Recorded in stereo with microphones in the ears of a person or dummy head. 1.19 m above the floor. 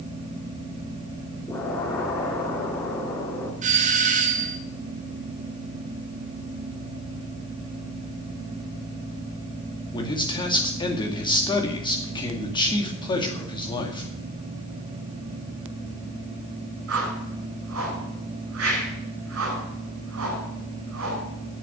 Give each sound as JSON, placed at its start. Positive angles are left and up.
{"t": 1.5, "sound": "an explosion", "side_deg": 15, "distance_m": 2.5}
{"t": 3.6, "sound": "a doorbell", "side_deg": -35, "distance_m": 1.5}
{"t": 9.9, "sound": "a man speaking", "side_deg": 25, "distance_m": 2.0}
{"t": 16.9, "sound": "a whoosh", "side_deg": -75, "distance_m": 6.0}